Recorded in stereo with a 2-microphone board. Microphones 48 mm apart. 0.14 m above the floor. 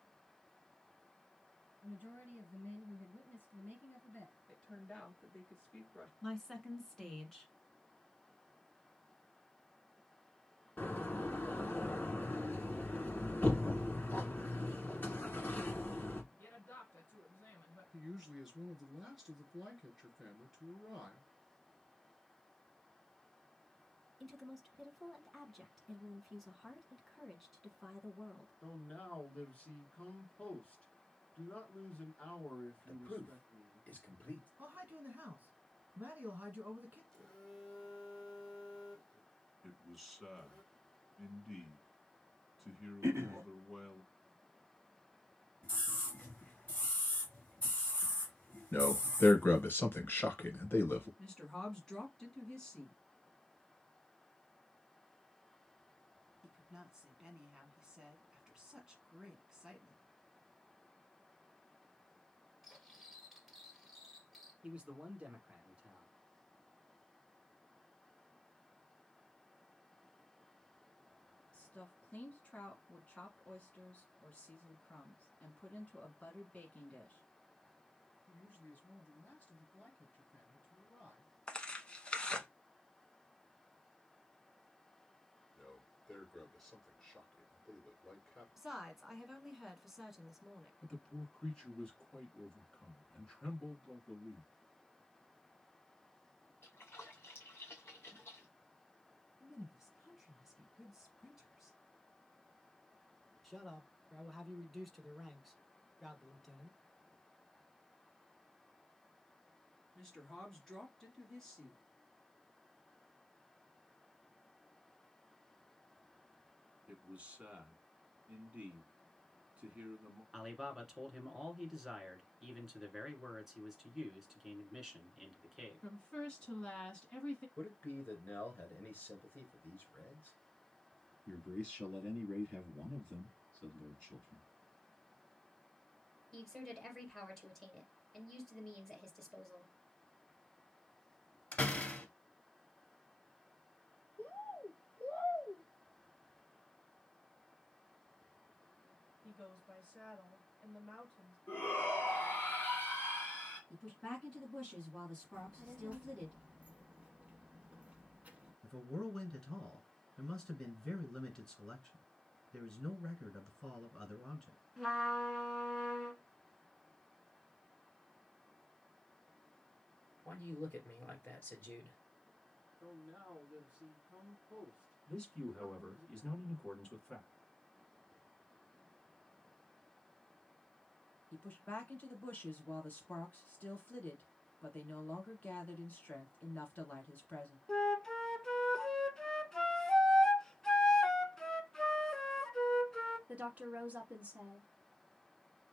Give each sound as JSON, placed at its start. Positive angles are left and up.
{"t": 1.8, "sound": "a woman speaking", "side_deg": 40, "distance_m": 2.5}
{"t": 4.5, "sound": "a woman speaking", "side_deg": 20, "distance_m": 2.5}
{"t": 6.2, "sound": "a woman speaking", "side_deg": 10, "distance_m": 1.4}
{"t": 10.8, "sound": "a door slam", "side_deg": 40, "distance_m": 1.3}
{"t": 16.3, "sound": "a woman speaking", "side_deg": 45, "distance_m": 1.6}
{"t": 17.9, "sound": "a man speaking", "side_deg": -5, "distance_m": 2.5}
{"t": 24.2, "sound": "a woman speaking", "side_deg": 0, "distance_m": 1.2}
{"t": 28.6, "sound": "a man speaking", "side_deg": 25, "distance_m": 1.8}
{"t": 32.9, "sound": "a man speaking", "side_deg": 30, "distance_m": 2.0}
{"t": 34.6, "sound": "a man speaking", "side_deg": -35, "distance_m": 2.0}
{"t": 37.1, "sound": "a phone buzzing", "side_deg": 15, "distance_m": 1.8}
{"t": 39.6, "sound": "a man speaking", "side_deg": 0, "distance_m": 1.3}
{"t": 43.0, "sound": "throat clearing", "side_deg": -80, "distance_m": 0.8}
{"t": 45.6, "sound": "a scream", "side_deg": 25, "distance_m": 1.6}
{"t": 48.7, "sound": "a man speaking", "side_deg": 45, "distance_m": 1.7}
{"t": 51.2, "sound": "a woman speaking", "side_deg": 10, "distance_m": 1.5}
{"t": 56.4, "sound": "a woman speaking", "side_deg": -15, "distance_m": 1.4}
{"t": 62.6, "sound": "cutlery clinking", "side_deg": 0, "distance_m": 1.2}
{"t": 64.6, "sound": "a man speaking", "side_deg": -25, "distance_m": 1.3}
{"t": 71.5, "sound": "a woman speaking", "side_deg": 25, "distance_m": 1.2}
{"t": 78.3, "sound": "a man speaking", "side_deg": 35, "distance_m": 2.5}
{"t": 81.5, "sound": "tearing paper", "side_deg": 20, "distance_m": 0.7}
{"t": 85.6, "sound": "a man speaking", "side_deg": 5, "distance_m": 2.5}
{"t": 88.6, "sound": "a woman speaking", "side_deg": -5, "distance_m": 1.1}
{"t": 90.8, "sound": "a man speaking", "side_deg": 15, "distance_m": 1.8}
{"t": 96.6, "sound": "a splash", "side_deg": 55, "distance_m": 2.0}
{"t": 99.4, "sound": "a woman speaking", "side_deg": 0, "distance_m": 2.5}
{"t": 103.4, "sound": "a man speaking", "side_deg": 0, "distance_m": 1.3}
{"t": 110.0, "sound": "a woman speaking", "side_deg": 10, "distance_m": 2.0}
{"t": 116.9, "sound": "a man speaking", "side_deg": -25, "distance_m": 1.2}
{"t": 120.3, "sound": "a man speaking", "side_deg": -5, "distance_m": 1.5}
{"t": 125.8, "sound": "a woman speaking", "side_deg": 20, "distance_m": 1.6}
{"t": 127.6, "sound": "a man speaking", "side_deg": 35, "distance_m": 2.5}
{"t": 131.3, "sound": "a man speaking", "side_deg": 20, "distance_m": 2.5}
{"t": 136.3, "sound": "a woman speaking", "side_deg": 5, "distance_m": 2.0}
{"t": 141.5, "sound": "a door slam", "side_deg": 30, "distance_m": 1.4}
{"t": 144.2, "sound": "a bird", "side_deg": 30, "distance_m": 0.9}
{"t": 149.2, "sound": "a woman speaking", "side_deg": 20, "distance_m": 2.5}
{"t": 151.5, "sound": "a shout", "side_deg": 40, "distance_m": 2.5}
{"t": 153.7, "sound": "a woman speaking", "side_deg": 15, "distance_m": 2.0}
{"t": 155.3, "sound": "a child speaking", "side_deg": -30, "distance_m": 1.0}
{"t": 158.6, "sound": "a man speaking", "side_deg": 10, "distance_m": 1.9}
{"t": 164.8, "sound": "a trumpet", "side_deg": 0, "distance_m": 1.2}
{"t": 170.2, "sound": "a man speaking", "side_deg": 35, "distance_m": 2.0}
{"t": 172.8, "sound": "a man speaking", "side_deg": -20, "distance_m": 1.3}
{"t": 175.1, "sound": "a man speaking", "side_deg": 20, "distance_m": 1.9}
{"t": 181.3, "sound": "a woman speaking", "side_deg": 35, "distance_m": 1.9}
{"t": 187.7, "sound": "a flute", "side_deg": 10, "distance_m": 0.5}
{"t": 193.3, "sound": "a woman speaking", "side_deg": -30, "distance_m": 1.2}